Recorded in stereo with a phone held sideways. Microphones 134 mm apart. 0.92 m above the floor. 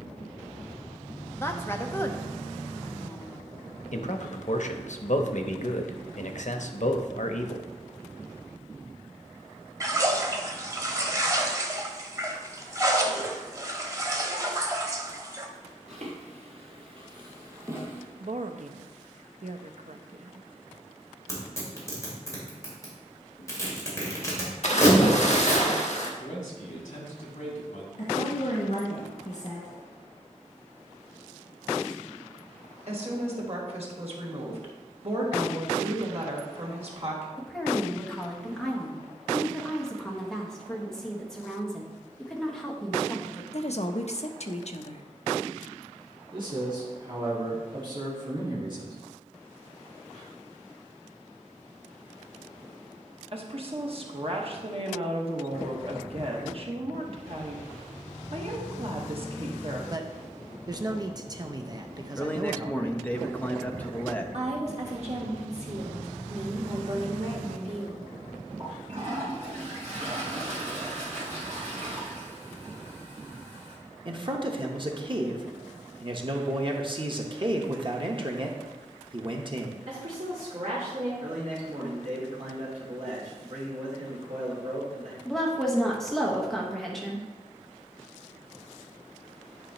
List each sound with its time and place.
1.4 s a woman speaking: 20° left (ahead or behind), 0.7 m
3.9 s a man speaking: 65° left (ahead or behind), 0.7 m
9.8 s a splash: 25° right (ahead or behind), 0.8 m
15.9 s footsteps: 60° right (ahead or behind), 1.7 m; by 18.0 s 15° right (ahead or behind), 2.5 m
18.2 s a woman speaking: 65° right (ahead or behind), 0.5 m
21.3 s tearing paper: 25° left (ahead or behind), 2.5 m
24.6 s a splash: 55° left (ahead or behind), 1.2 m
26.2 s a man speaking: 65° left (ahead or behind), 2.5 m
28.0 s a woman speaking: 60° left (ahead or behind), 1.6 m
32.9 s a woman speaking: 50° right (ahead or behind), 1.8 m
37.4 s a woman speaking: 5° left (ahead or behind), 1.3 m
43.5 s a woman speaking: 55° left (ahead or behind), 0.6 m
46.3 s a man speaking: 35° right (ahead or behind), 1.9 m
53.3 s a woman speaking: 45° right (ahead or behind), 1.1 m
59.9 s a man speaking: 30° right (ahead or behind), 0.5 m
62.2 s a man speaking: 15° left (ahead or behind), 0.7 m
64.3 s a woman speaking: 55° right (ahead or behind), 1.5 m
68.6 s a toilet flushing: 60° right (ahead or behind), 3 m
74.0 s a man speaking: 40° right (ahead or behind), 1.0 m
79.9 s a woman speaking: 70° right (ahead or behind), 2 m
81.2 s a man speaking: 70° right (ahead or behind), 3 m
85.2 s a woman speaking: 5° left (ahead or behind), 1.0 m